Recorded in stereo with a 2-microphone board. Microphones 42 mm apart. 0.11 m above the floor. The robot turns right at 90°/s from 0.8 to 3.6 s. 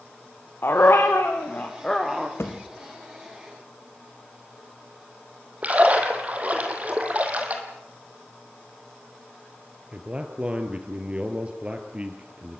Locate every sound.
0.6 s a dog barking: 65° left, 3.5 m; by 2.3 s 160° right, 3.5 m
2.4 s a thud: 80° left, 2.5 m; by 2.7 s 65° left (ahead or behind), 2.5 m
5.6 s a splash: 40° right (ahead or behind), 2.5 m
9.9 s a man speaking: 30° right (ahead or behind), 2.5 m